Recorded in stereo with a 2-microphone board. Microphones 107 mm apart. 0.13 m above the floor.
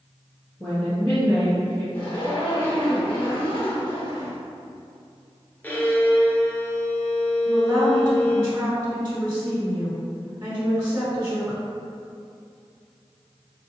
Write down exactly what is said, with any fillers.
When at midnight you feel you allow me to be entrapped into receiving you, and you accept as your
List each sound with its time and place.
0.6 s a woman speaking: 15° left (ahead or behind), 1.4 m
1.9 s a zipper: 60° left (ahead or behind), 1.6 m
5.6 s a violin: 20° left (ahead or behind), 0.7 m
7.4 s a woman speaking: 20° right (ahead or behind), 1.5 m